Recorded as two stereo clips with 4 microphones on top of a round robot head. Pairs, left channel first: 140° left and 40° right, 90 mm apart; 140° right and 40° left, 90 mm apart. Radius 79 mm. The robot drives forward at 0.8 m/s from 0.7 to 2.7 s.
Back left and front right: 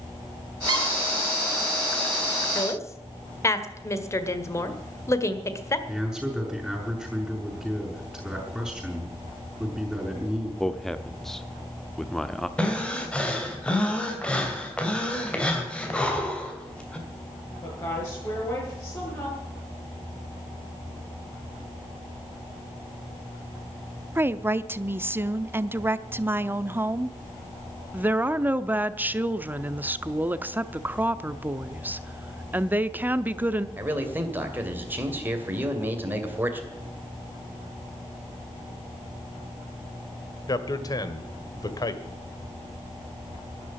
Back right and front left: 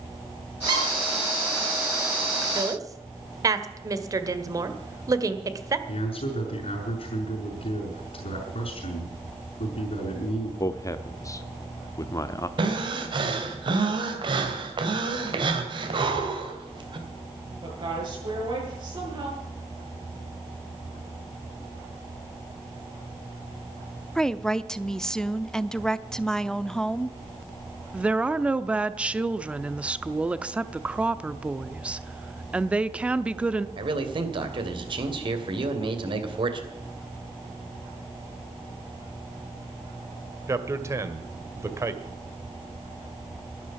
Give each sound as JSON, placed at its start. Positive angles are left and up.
{"t": 0.7, "sound": "a squeak", "azimuth_deg": 0, "distance_m": 5.5}
{"t": 2.5, "sound": "a woman speaking", "azimuth_deg": 80, "distance_m": 1.8}
{"t": 5.9, "sound": "a man speaking", "azimuth_deg": -125, "distance_m": 6.0}
{"t": 10.6, "sound": "a man speaking", "azimuth_deg": -135, "distance_m": 0.8}
{"t": 12.6, "sound": "breathing", "azimuth_deg": 60, "distance_m": 3.0}
{"t": 17.6, "sound": "a woman speaking", "azimuth_deg": 80, "distance_m": 8.0}
{"t": 24.1, "sound": "a woman speaking", "azimuth_deg": -65, "distance_m": 0.7}
{"t": 27.9, "sound": "a woman speaking", "azimuth_deg": -15, "distance_m": 0.8}
{"t": 33.8, "sound": "a man speaking", "azimuth_deg": 25, "distance_m": 2.5}
{"t": 40.5, "sound": "a man speaking", "azimuth_deg": 95, "distance_m": 1.7}